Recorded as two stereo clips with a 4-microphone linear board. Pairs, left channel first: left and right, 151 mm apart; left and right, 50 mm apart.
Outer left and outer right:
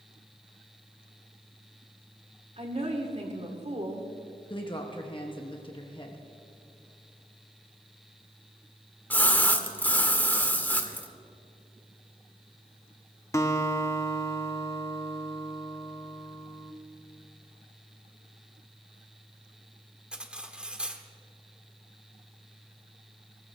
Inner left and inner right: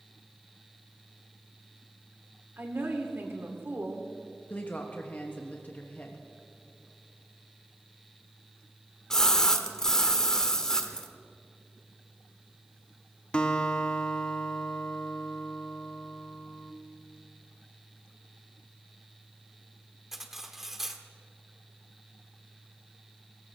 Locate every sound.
2.6 s a woman speaking: 45° right (ahead or behind), 2 m
4.5 s a woman speaking: 35° left (ahead or behind), 1.1 m
9.1 s a splash: 10° left (ahead or behind), 1.0 m
13.3 s a guitar: 20° left (ahead or behind), 0.9 m
20.1 s cutlery clinking: 5° right (ahead or behind), 1.0 m